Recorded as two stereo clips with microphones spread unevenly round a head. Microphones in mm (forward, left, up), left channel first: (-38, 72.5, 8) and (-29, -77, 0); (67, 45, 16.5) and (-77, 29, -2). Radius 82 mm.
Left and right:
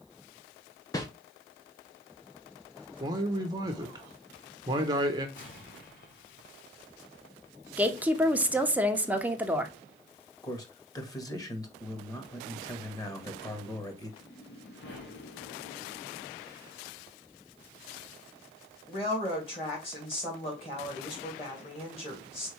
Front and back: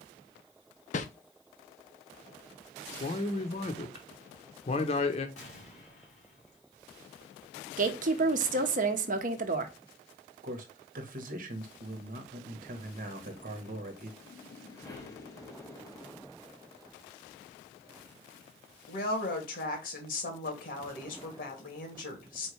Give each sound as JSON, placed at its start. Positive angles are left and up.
{"t": 0.9, "sound": "a whoosh", "azimuth_deg": 30, "distance_m": 0.6}
{"t": 3.0, "sound": "a man speaking", "azimuth_deg": -35, "distance_m": 0.7}
{"t": 5.4, "sound": "an explosion", "azimuth_deg": 45, "distance_m": 2.5}
{"t": 7.8, "sound": "a woman speaking", "azimuth_deg": -165, "distance_m": 0.8}
{"t": 10.4, "sound": "a man speaking", "azimuth_deg": 160, "distance_m": 1.4}
{"t": 14.2, "sound": "a whoosh", "azimuth_deg": 75, "distance_m": 1.8}
{"t": 18.9, "sound": "a woman speaking", "azimuth_deg": 35, "distance_m": 2.5}